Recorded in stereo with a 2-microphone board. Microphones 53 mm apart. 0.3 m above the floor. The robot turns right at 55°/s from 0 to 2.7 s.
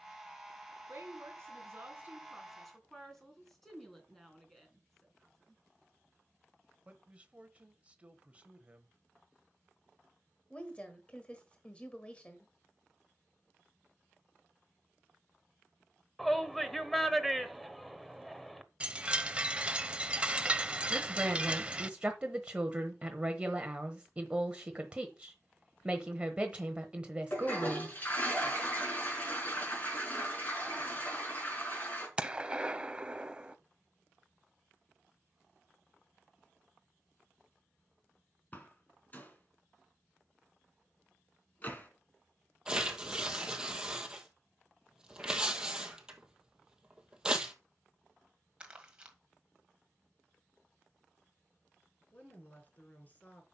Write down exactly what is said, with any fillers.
Brain work's an exhausting process, requires a little stimulant now and again, said Puffin. But misfortune still pursued him. Wisdom consists in jubilation. Oh, the humanities! Miss Brandon instructed the children at regular hours in all she could teach, making her bedchamber into their schoolroom. Women left the room sobbing.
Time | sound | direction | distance
0.9 | a woman speaking | 95° right | 3.5 m
6.8 | a man speaking | 25° right (ahead or behind) | 1.2 m
10.5 | a woman speaking | 20° left (ahead or behind) | 1.3 m
16.2 | a shout | centre (ahead or behind) | 1.1 m
18.8 | a chime | 20° right (ahead or behind) | 0.7 m
20.9 | a woman speaking | 20° right (ahead or behind) | 1.1 m
27.3 | a toilet flushing | 30° left (ahead or behind) | 4.5 m
32.2 | a gunshot | 20° right (ahead or behind) | 0.6 m
38.5 | a door slam | 30° left (ahead or behind) | 2 m
42.7 | tearing paper | 15° right (ahead or behind) | 1.4 m
48.6 | crumpling | 20° right (ahead or behind) | 1.9 m
52.1 | a woman speaking | 30° left (ahead or behind) | 4 m